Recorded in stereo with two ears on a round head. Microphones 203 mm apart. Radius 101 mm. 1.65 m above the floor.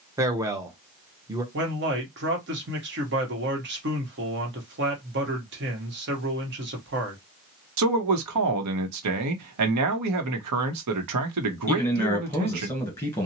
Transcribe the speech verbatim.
Farewell. You are When light, drop this mixture by the large spoonful onto flat buttered tins several inches apart. So it was called in its day, and now we have an occurrence that attracted a great Even in deal of attention. Some of the people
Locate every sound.
0.2 s a man speaking: 15° right (ahead or behind), 0.7 m
1.5 s a man speaking: 50° right (ahead or behind), 1.1 m
7.8 s a man speaking: 90° right, 0.8 m
11.7 s a man speaking: 10° left (ahead or behind), 1.4 m